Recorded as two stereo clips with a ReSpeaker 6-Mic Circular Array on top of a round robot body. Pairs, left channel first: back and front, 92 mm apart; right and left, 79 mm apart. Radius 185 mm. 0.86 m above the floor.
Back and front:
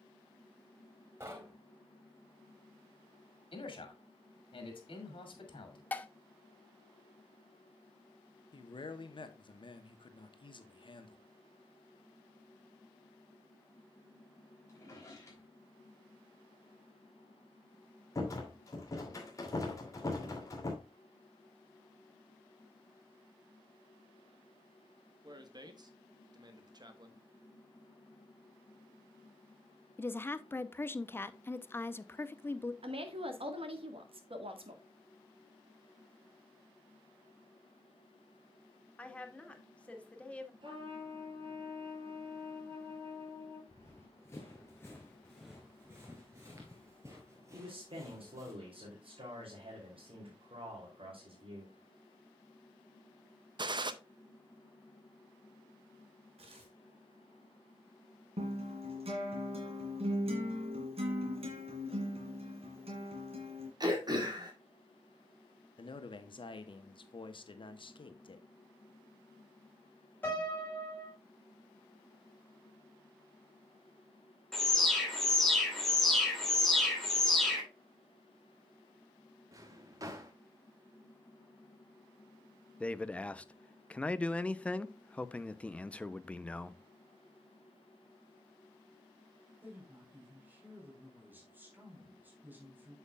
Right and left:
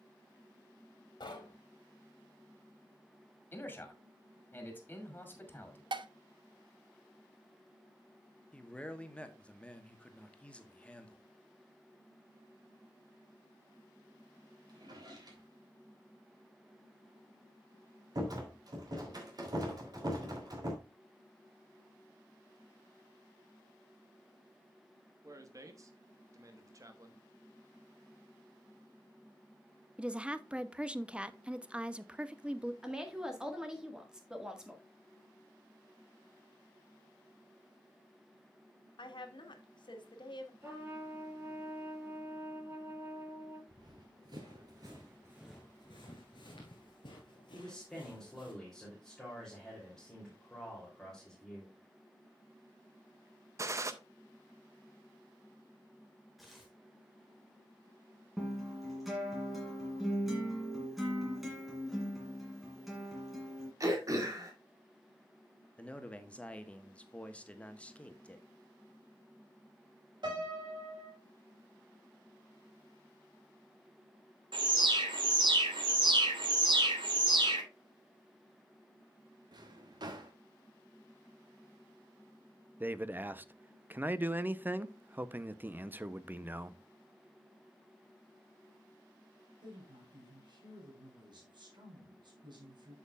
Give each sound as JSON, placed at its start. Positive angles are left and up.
{"t": 1.2, "sound": "knocking", "azimuth_deg": -60, "distance_m": 3.0}
{"t": 3.5, "sound": "a man speaking", "azimuth_deg": -160, "distance_m": 2.5}
{"t": 5.9, "sound": "dishes clattering", "azimuth_deg": 105, "distance_m": 0.7}
{"t": 8.5, "sound": "a man speaking", "azimuth_deg": -165, "distance_m": 1.4}
{"t": 14.7, "sound": "a drawer", "azimuth_deg": 120, "distance_m": 3.0}
{"t": 18.1, "sound": "a rattle", "azimuth_deg": 125, "distance_m": 3.0}
{"t": 25.2, "sound": "a man speaking", "azimuth_deg": 40, "distance_m": 1.4}
{"t": 30.0, "sound": "a woman speaking", "azimuth_deg": 150, "distance_m": 0.9}
{"t": 32.8, "sound": "a woman speaking", "azimuth_deg": 10, "distance_m": 1.8}
{"t": 39.0, "sound": "a woman speaking", "azimuth_deg": -105, "distance_m": 1.7}
{"t": 40.6, "sound": "a trumpet", "azimuth_deg": 30, "distance_m": 6.0}
{"t": 43.7, "sound": "running footsteps", "azimuth_deg": 120, "distance_m": 1.4}
{"t": 47.5, "sound": "a man speaking", "azimuth_deg": -5, "distance_m": 3.0}
{"t": 53.6, "sound": "a gunshot", "azimuth_deg": 40, "distance_m": 0.6}
{"t": 56.4, "sound": "tearing paper", "azimuth_deg": 0, "distance_m": 0.9}
{"t": 58.4, "sound": "a guitar", "azimuth_deg": 0, "distance_m": 1.9}
{"t": 63.8, "sound": "throat clearing", "azimuth_deg": 45, "distance_m": 2.5}
{"t": 65.8, "sound": "a man speaking", "azimuth_deg": -165, "distance_m": 1.4}
{"t": 70.2, "sound": "a piano", "azimuth_deg": 110, "distance_m": 4.5}
{"t": 74.5, "sound": "an alarm", "azimuth_deg": 95, "distance_m": 3.5}
{"t": 79.5, "sound": "a drawer", "azimuth_deg": 55, "distance_m": 0.6}
{"t": 82.8, "sound": "a man speaking", "azimuth_deg": 120, "distance_m": 0.8}
{"t": 89.6, "sound": "a woman speaking", "azimuth_deg": 70, "distance_m": 4.5}